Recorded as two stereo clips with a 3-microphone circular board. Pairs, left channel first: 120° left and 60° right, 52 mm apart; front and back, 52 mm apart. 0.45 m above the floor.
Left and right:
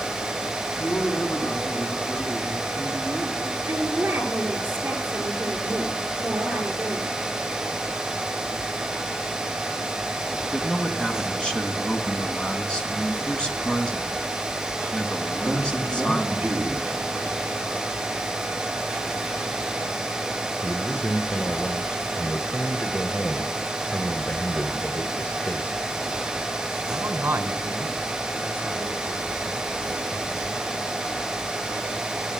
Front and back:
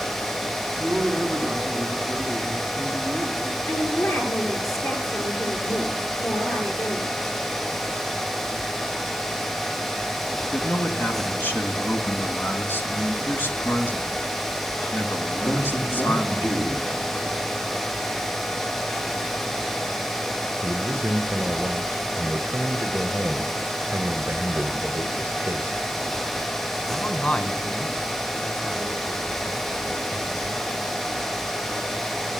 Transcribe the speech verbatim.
With no inhabitant should have opened the lattice and induced clothing. Nevertheless, the silent deed. He moved into my life and returned to go home, having abandoned the hopeless state. I'm on high, you think?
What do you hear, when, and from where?
0.8 s a man speaking: 90° left, 4.5 m
3.7 s a woman speaking: 5° right, 7.5 m
10.5 s a man speaking: 45° left, 3 m
15.4 s a man speaking: 15° left, 9 m
20.6 s a man speaking: 155° left, 1.9 m
26.9 s a man speaking: 45° right, 1.9 m